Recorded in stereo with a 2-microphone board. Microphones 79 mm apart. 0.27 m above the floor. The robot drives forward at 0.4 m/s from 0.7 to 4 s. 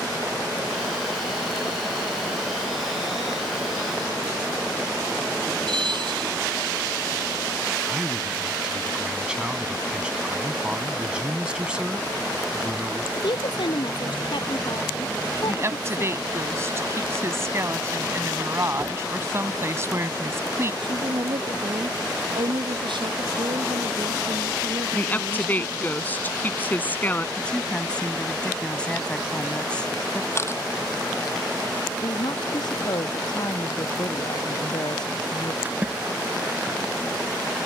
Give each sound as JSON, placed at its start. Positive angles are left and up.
{"t": 5.7, "sound": "a bell", "side_deg": -75}
{"t": 7.9, "sound": "a man speaking", "side_deg": -10}
{"t": 13.2, "sound": "a woman speaking", "side_deg": 80}
{"t": 15.4, "sound": "a woman speaking", "side_deg": -35}
{"t": 20.8, "sound": "a woman speaking", "side_deg": -80}
{"t": 24.9, "sound": "a woman speaking", "side_deg": 25}
{"t": 27.4, "sound": "a woman speaking", "side_deg": 15}
{"t": 30.4, "sound": "a camera shutter", "side_deg": 35}
{"t": 32.0, "sound": "a woman speaking", "side_deg": 60}
{"t": 35.6, "sound": "a splash", "side_deg": -20}